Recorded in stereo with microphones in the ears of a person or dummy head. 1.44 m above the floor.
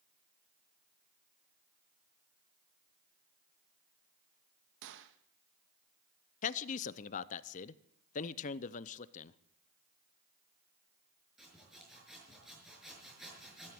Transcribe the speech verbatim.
Can't you do something about that, Sid? Then he turned to von Schlichten.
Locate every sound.
4.8 s a gunshot: 65° right (ahead or behind), 1.0 m
6.4 s a man speaking: 40° left (ahead or behind), 0.7 m
11.4 s sawing: centre (ahead or behind), 6 m